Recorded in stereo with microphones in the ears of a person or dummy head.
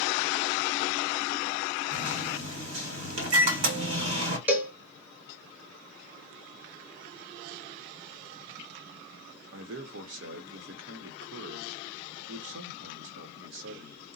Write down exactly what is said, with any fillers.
I therefore said, with a kind of courage, which sometimes helped me suddenly,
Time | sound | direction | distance
1.9 | a microwave | 65° right (ahead or behind) | 1.1 m
4.5 | a cowbell | 5° right (ahead or behind) | 0.7 m
9.5 | a man speaking | 65° right (ahead or behind) | 0.8 m